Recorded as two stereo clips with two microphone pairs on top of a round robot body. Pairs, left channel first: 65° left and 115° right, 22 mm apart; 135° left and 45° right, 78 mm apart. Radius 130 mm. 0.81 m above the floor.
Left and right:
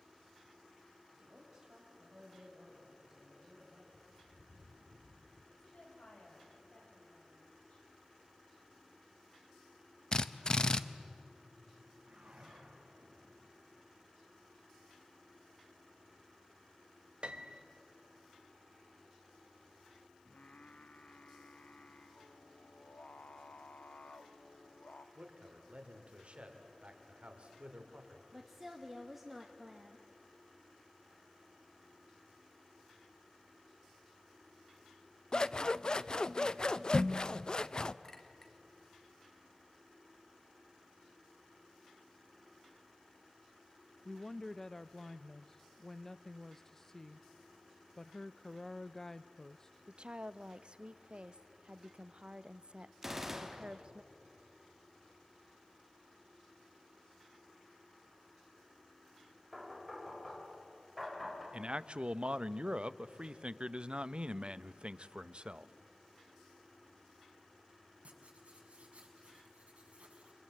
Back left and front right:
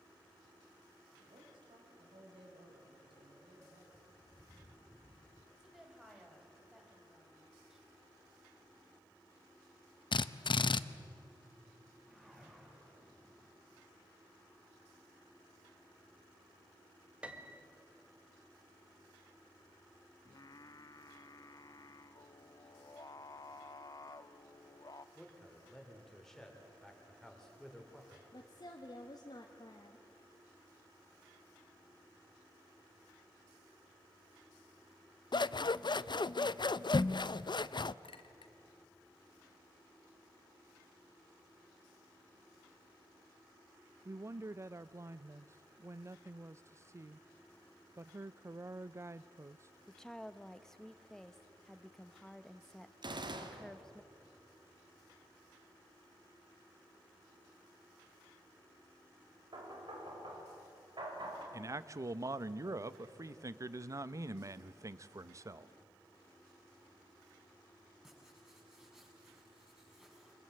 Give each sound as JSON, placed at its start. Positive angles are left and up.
{"t": 1.1, "sound": "a woman speaking", "azimuth_deg": -65, "distance_m": 6.5}
{"t": 3.9, "sound": "a bird", "azimuth_deg": 180, "distance_m": 3.0}
{"t": 5.5, "sound": "a woman speaking", "azimuth_deg": 40, "distance_m": 5.0}
{"t": 10.1, "sound": "a drill", "azimuth_deg": 125, "distance_m": 0.7}
{"t": 12.0, "sound": "a whoosh", "azimuth_deg": -130, "distance_m": 5.0}
{"t": 17.2, "sound": "a piano", "azimuth_deg": -115, "distance_m": 1.5}
{"t": 20.2, "sound": "singing", "azimuth_deg": 90, "distance_m": 0.6}
{"t": 25.1, "sound": "a man speaking", "azimuth_deg": -140, "distance_m": 3.0}
{"t": 28.3, "sound": "a woman speaking", "azimuth_deg": 175, "distance_m": 1.4}
{"t": 35.3, "sound": "scissors", "azimuth_deg": 125, "distance_m": 0.5}
{"t": 38.0, "sound": "a clink", "azimuth_deg": 130, "distance_m": 1.1}
{"t": 44.0, "sound": "a woman speaking", "azimuth_deg": -15, "distance_m": 0.5}
{"t": 49.9, "sound": "a woman speaking", "azimuth_deg": -140, "distance_m": 0.8}
{"t": 53.0, "sound": "a gunshot", "azimuth_deg": -40, "distance_m": 2.0}
{"t": 59.5, "sound": "knocking", "azimuth_deg": -20, "distance_m": 4.5}
{"t": 61.5, "sound": "a man speaking", "azimuth_deg": -90, "distance_m": 0.7}
{"t": 68.0, "sound": "writing", "azimuth_deg": -130, "distance_m": 7.5}